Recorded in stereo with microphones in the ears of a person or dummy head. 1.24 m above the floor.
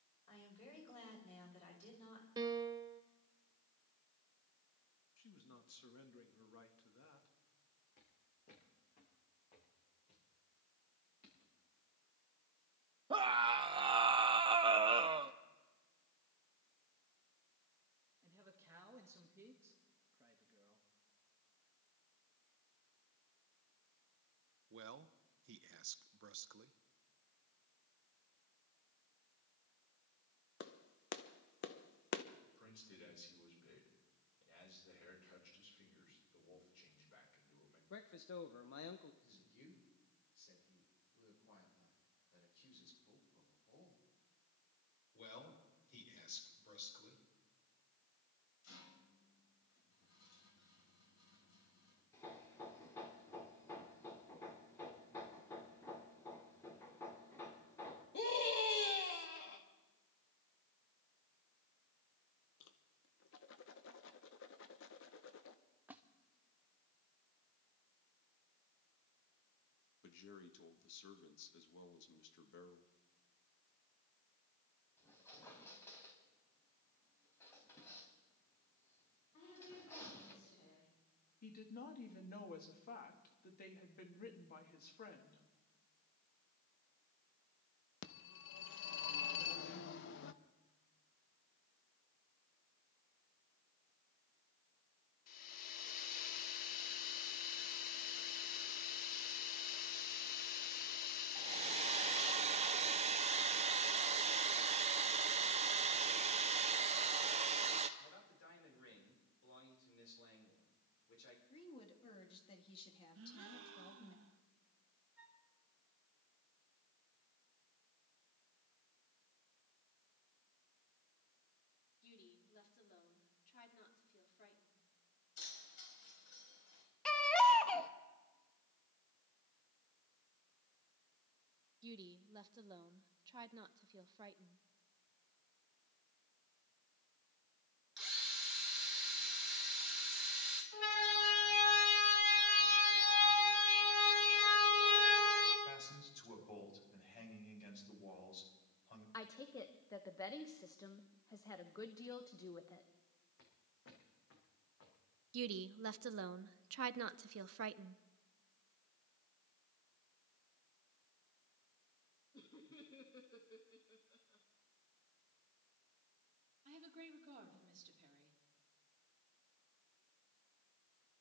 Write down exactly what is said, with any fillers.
I am very glad now that I did not. She was not surrendering her right to that. And have a cow and some pigs? Cried the girl. Well? He asked brusquely. The prince did as he was bid, and as the hare touched his fingers, the wolf changed back into a man. Breakfast over, my uncle... It isn't you, said he, with a quiet laugh, that accuses Pope of all. Well? He asked brusquely. But Jerry told the servants as well as Mister Barrel. I have two questions today. He did not even know as a fact that they had been written by his friend. Ring belonging to Miss Langmore, which I... Greenwood urged that he should have ten or twelve minutes. Beauty, left alone, tried not to feel frightened. Beauty, left alone, tried not to feel frightened. Fastened to a bolt and hanging against the walls hung... I take it that the betting system has had a good deal to do with it. Beauty, left alone, tried not to feel frightened. I have a great regard for Mister Perry.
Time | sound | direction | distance
0.3 | a woman speaking | 40° left (ahead or behind) | 4 m
2.4 | a piano | 25° right (ahead or behind) | 0.7 m
5.2 | a man speaking | 80° left | 1.8 m
8.0 | footsteps | 50° left (ahead or behind) | 4.5 m
13.1 | a scream | 20° right (ahead or behind) | 0.6 m
18.2 | a man speaking | 20° right (ahead or behind) | 1.8 m
24.7 | a man speaking | 65° right (ahead or behind) | 0.6 m
30.6 | a clap | 60° left (ahead or behind) | 0.8 m
32.4 | a man speaking | 70° left (ahead or behind) | 5 m
37.9 | a man speaking | 65° left (ahead or behind) | 0.8 m
39.2 | a man speaking | 70° left (ahead or behind) | 7 m
45.1 | a man speaking | 40° left (ahead or behind) | 5.5 m
48.6 | a rattle | 85° left | 4.5 m
52.1 | hammering | 10° left (ahead or behind) | 2.5 m
58.1 | a scream | 60° left (ahead or behind) | 2 m
62.6 | a whoosh | 70° left (ahead or behind) | 0.9 m
65.9 | a splash | 5° right (ahead or behind) | 0.6 m
70.0 | a man speaking | 65° left (ahead or behind) | 1.3 m
75.0 | a squeak | 10° left (ahead or behind) | 3.5 m
79.3 | a woman speaking | 50° left (ahead or behind) | 9.5 m
81.4 | a woman speaking | 50° left (ahead or behind) | 1.7 m
88.0 | a phone ringing | 65° left (ahead or behind) | 0.7 m
95.3 | a hair dryer | 45° left (ahead or behind) | 0.9 m
101.3 | a hair dryer | 25° right (ahead or behind) | 0.7 m
108.0 | a man speaking | 75° left (ahead or behind) | 5.5 m
111.5 | a woman speaking | 30° left (ahead or behind) | 1.7 m
113.2 | a gasp | 85° right | 1.0 m
115.2 | a flute | 10° right (ahead or behind) | 4.5 m
122.0 | a woman speaking | 45° left (ahead or behind) | 2.5 m
125.4 | keys jangling | 80° left | 4.5 m
127.0 | a baby crying | 5° left (ahead or behind) | 0.9 m
131.8 | a woman speaking | 30° right (ahead or behind) | 0.6 m
138.0 | a drill | 5° right (ahead or behind) | 4 m
140.7 | a siren | 45° left (ahead or behind) | 9.5 m
145.7 | a man speaking | 40° left (ahead or behind) | 7 m
149.1 | a woman speaking | 20° left (ahead or behind) | 0.7 m
153.4 | footsteps | 65° left (ahead or behind) | 3 m
155.3 | a woman speaking | 80° right | 0.5 m
162.3 | laughter | 25° left (ahead or behind) | 1.4 m
166.7 | a woman speaking | 50° right (ahead or behind) | 2.5 m